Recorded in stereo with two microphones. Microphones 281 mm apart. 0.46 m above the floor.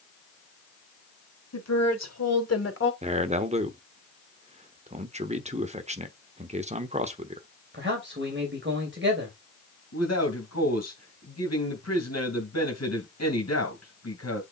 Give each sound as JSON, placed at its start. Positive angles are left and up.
{"t": 1.5, "sound": "a woman speaking", "side_deg": 65, "distance_m": 3.0}
{"t": 3.0, "sound": "a man speaking", "side_deg": -25, "distance_m": 0.9}
{"t": 7.7, "sound": "a man speaking", "side_deg": -40, "distance_m": 2.5}
{"t": 9.9, "sound": "a man speaking", "side_deg": 65, "distance_m": 2.0}